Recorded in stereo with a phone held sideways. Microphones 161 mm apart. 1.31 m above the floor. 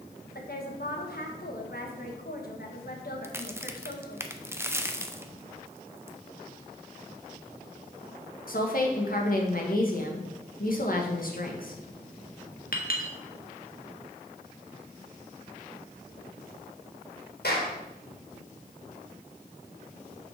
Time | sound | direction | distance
0.3 | a woman speaking | 70° left (ahead or behind) | 1.8 m
3.2 | a crack | 15° right (ahead or behind) | 0.7 m
8.5 | a woman speaking | 60° left (ahead or behind) | 1.8 m
12.7 | a clink | 65° left (ahead or behind) | 1.4 m
17.4 | a clap | 90° left | 4.5 m